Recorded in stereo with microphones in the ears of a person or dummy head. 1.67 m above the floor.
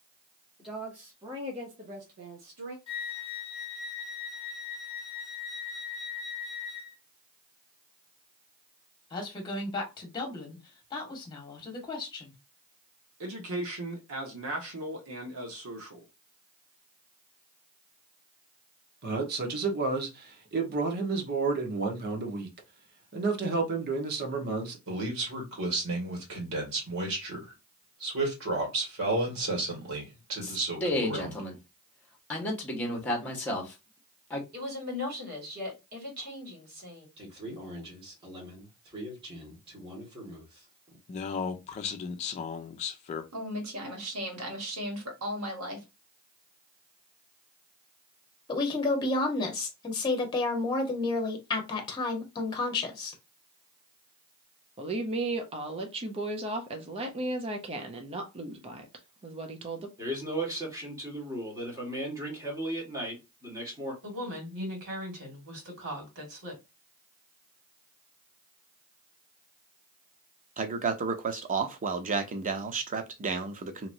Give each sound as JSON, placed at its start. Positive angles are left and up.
{"t": 0.6, "sound": "a woman speaking", "side_deg": 0, "distance_m": 1.6}
{"t": 2.9, "sound": "a flute", "side_deg": 25, "distance_m": 0.6}
{"t": 9.1, "sound": "a woman speaking", "side_deg": 25, "distance_m": 1.4}
{"t": 13.2, "sound": "a man speaking", "side_deg": -70, "distance_m": 1.2}
{"t": 19.0, "sound": "a man speaking", "side_deg": -50, "distance_m": 1.2}
{"t": 24.9, "sound": "a man speaking", "side_deg": -65, "distance_m": 1.8}
{"t": 30.4, "sound": "a man speaking", "side_deg": 10, "distance_m": 1.4}
{"t": 34.5, "sound": "a woman speaking", "side_deg": -50, "distance_m": 2.0}
{"t": 37.2, "sound": "a man speaking", "side_deg": -25, "distance_m": 1.7}
{"t": 41.1, "sound": "a man speaking", "side_deg": 35, "distance_m": 0.6}
{"t": 43.3, "sound": "a woman speaking", "side_deg": -75, "distance_m": 1.7}
{"t": 48.5, "sound": "a woman speaking", "side_deg": 25, "distance_m": 1.2}
{"t": 54.8, "sound": "a woman speaking", "side_deg": -30, "distance_m": 0.7}
{"t": 60.0, "sound": "a man speaking", "side_deg": -15, "distance_m": 1.7}
{"t": 64.0, "sound": "a woman speaking", "side_deg": -70, "distance_m": 1.8}
{"t": 70.6, "sound": "a man speaking", "side_deg": -40, "distance_m": 0.6}